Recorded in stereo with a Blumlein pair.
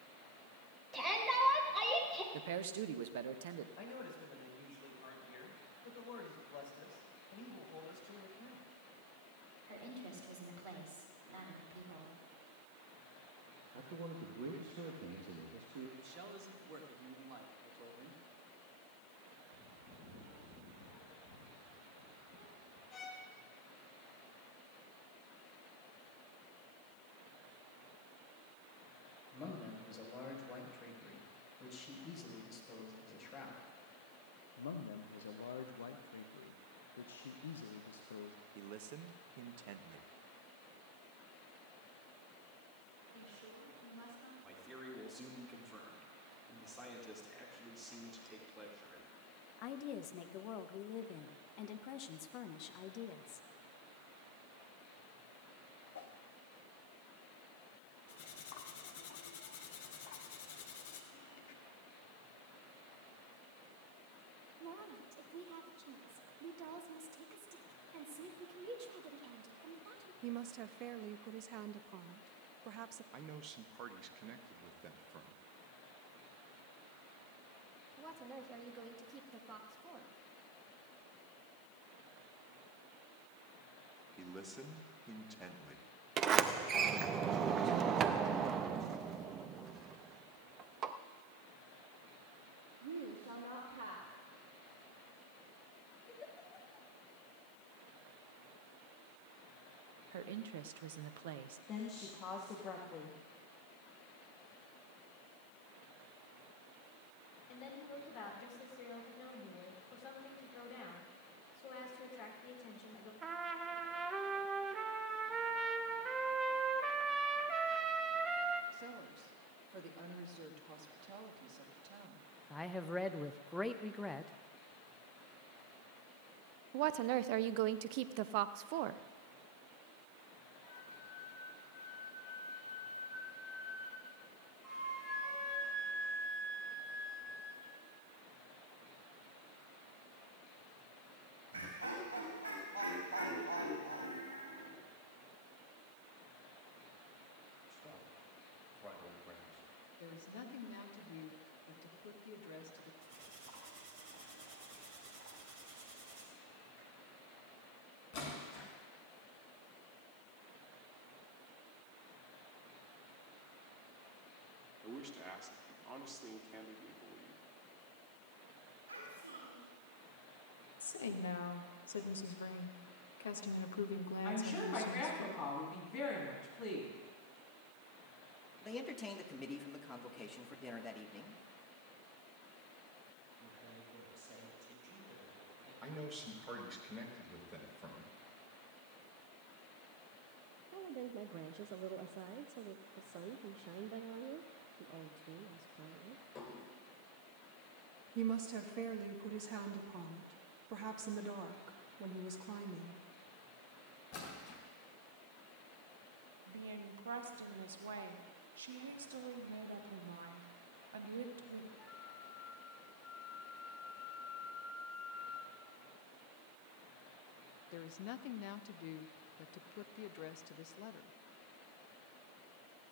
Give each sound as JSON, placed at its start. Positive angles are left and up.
{"t": 0.9, "sound": "a shout", "azimuth_deg": -15, "distance_m": 4.0}
{"t": 2.3, "sound": "a man speaking", "azimuth_deg": -55, "distance_m": 0.8}
{"t": 3.8, "sound": "a man speaking", "azimuth_deg": 55, "distance_m": 5.0}
{"t": 9.7, "sound": "a woman speaking", "azimuth_deg": -50, "distance_m": 4.5}
{"t": 13.7, "sound": "a man speaking", "azimuth_deg": -55, "distance_m": 1.6}
{"t": 16.0, "sound": "a man speaking", "azimuth_deg": -45, "distance_m": 2.0}
{"t": 19.5, "sound": "a bird", "azimuth_deg": 60, "distance_m": 3.5}
{"t": 22.9, "sound": "a violin", "azimuth_deg": 20, "distance_m": 1.6}
{"t": 29.3, "sound": "a man speaking", "azimuth_deg": 30, "distance_m": 5.5}
{"t": 34.6, "sound": "a man speaking", "azimuth_deg": 70, "distance_m": 0.7}
{"t": 38.5, "sound": "a man speaking", "azimuth_deg": -50, "distance_m": 0.8}
{"t": 43.1, "sound": "a woman speaking", "azimuth_deg": -45, "distance_m": 5.0}
{"t": 44.4, "sound": "a man speaking", "azimuth_deg": -10, "distance_m": 2.5}
{"t": 49.6, "sound": "a woman speaking", "azimuth_deg": 40, "distance_m": 1.1}
{"t": 55.9, "sound": "a whoosh", "azimuth_deg": 65, "distance_m": 0.9}
{"t": 58.1, "sound": "cutlery clinking", "azimuth_deg": 55, "distance_m": 1.3}
{"t": 64.6, "sound": "a woman speaking", "azimuth_deg": -45, "distance_m": 1.9}
{"t": 70.2, "sound": "a woman speaking", "azimuth_deg": -40, "distance_m": 0.5}
{"t": 73.1, "sound": "a man speaking", "azimuth_deg": -40, "distance_m": 1.0}
{"t": 78.0, "sound": "a woman speaking", "azimuth_deg": -25, "distance_m": 1.8}
{"t": 84.2, "sound": "a man speaking", "azimuth_deg": -10, "distance_m": 1.7}
{"t": 86.2, "sound": "a sliding door", "azimuth_deg": -30, "distance_m": 0.8}
{"t": 92.8, "sound": "a woman speaking", "azimuth_deg": -60, "distance_m": 2.0}
{"t": 96.1, "sound": "a giggle", "azimuth_deg": 15, "distance_m": 2.5}
{"t": 100.1, "sound": "a woman speaking", "azimuth_deg": -55, "distance_m": 0.8}
{"t": 101.7, "sound": "a woman speaking", "azimuth_deg": 30, "distance_m": 1.8}
{"t": 107.5, "sound": "a woman speaking", "azimuth_deg": 45, "distance_m": 3.5}
{"t": 113.2, "sound": "a trumpet", "azimuth_deg": -20, "distance_m": 1.0}
{"t": 118.7, "sound": "a woman speaking", "azimuth_deg": -45, "distance_m": 1.9}
{"t": 122.5, "sound": "a man speaking", "azimuth_deg": 5, "distance_m": 0.8}
{"t": 126.7, "sound": "a woman speaking", "azimuth_deg": -45, "distance_m": 0.5}
{"t": 130.6, "sound": "a flute", "azimuth_deg": 55, "distance_m": 3.5}
{"t": 134.6, "sound": "a flute", "azimuth_deg": 0, "distance_m": 4.0}
{"t": 141.5, "sound": "laughter", "azimuth_deg": -65, "distance_m": 7.0}
{"t": 147.7, "sound": "a man speaking", "azimuth_deg": -5, "distance_m": 6.0}
{"t": 150.0, "sound": "a woman speaking", "azimuth_deg": 60, "distance_m": 1.9}
{"t": 153.0, "sound": "cutlery clinking", "azimuth_deg": -50, "distance_m": 3.5}
{"t": 158.1, "sound": "a splash", "azimuth_deg": 50, "distance_m": 8.0}
{"t": 164.8, "sound": "a man speaking", "azimuth_deg": -25, "distance_m": 2.5}
{"t": 168.9, "sound": "a child speaking", "azimuth_deg": -65, "distance_m": 8.0}
{"t": 170.8, "sound": "a woman speaking", "azimuth_deg": 70, "distance_m": 1.2}
{"t": 174.2, "sound": "a woman speaking", "azimuth_deg": 40, "distance_m": 8.0}
{"t": 178.6, "sound": "a man speaking", "azimuth_deg": 10, "distance_m": 2.0}
{"t": 183.4, "sound": "a man speaking", "azimuth_deg": -35, "distance_m": 7.0}
{"t": 185.8, "sound": "a man speaking", "azimuth_deg": -20, "distance_m": 4.5}
{"t": 190.7, "sound": "a woman speaking", "azimuth_deg": -45, "distance_m": 0.7}
{"t": 196.3, "sound": "dishes clattering", "azimuth_deg": 25, "distance_m": 3.0}
{"t": 198.2, "sound": "a woman speaking", "azimuth_deg": -45, "distance_m": 1.8}
{"t": 204.1, "sound": "a splash", "azimuth_deg": 45, "distance_m": 4.0}
{"t": 206.5, "sound": "a woman speaking", "azimuth_deg": -65, "distance_m": 1.3}
{"t": 211.8, "sound": "a flute", "azimuth_deg": 10, "distance_m": 2.0}
{"t": 217.7, "sound": "a woman speaking", "azimuth_deg": 45, "distance_m": 0.6}